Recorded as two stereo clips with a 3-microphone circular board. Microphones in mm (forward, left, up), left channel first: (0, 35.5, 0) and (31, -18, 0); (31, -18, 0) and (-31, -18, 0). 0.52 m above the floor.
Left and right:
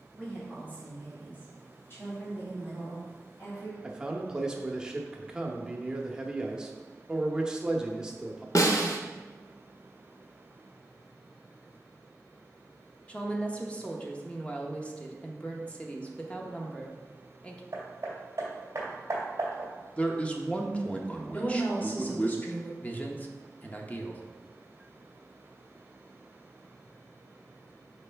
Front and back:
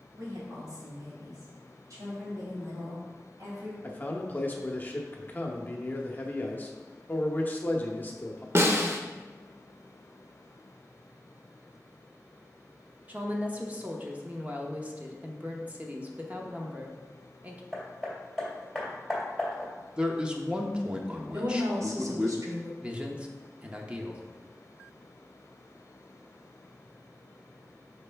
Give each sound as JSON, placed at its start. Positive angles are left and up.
{"t": 0.1, "sound": "a woman speaking", "azimuth_deg": -170, "distance_m": 2.5}
{"t": 3.8, "sound": "a man speaking", "azimuth_deg": 5, "distance_m": 0.8}
{"t": 8.6, "sound": "a snare drum", "azimuth_deg": 135, "distance_m": 0.7}
{"t": 13.1, "sound": "a woman speaking", "azimuth_deg": 160, "distance_m": 0.8}
{"t": 17.7, "sound": "hammering", "azimuth_deg": -90, "distance_m": 2.0}
{"t": 20.0, "sound": "a man speaking", "azimuth_deg": 135, "distance_m": 0.7}
{"t": 21.3, "sound": "a woman speaking", "azimuth_deg": 175, "distance_m": 1.3}
{"t": 22.8, "sound": "a man speaking", "azimuth_deg": 130, "distance_m": 0.7}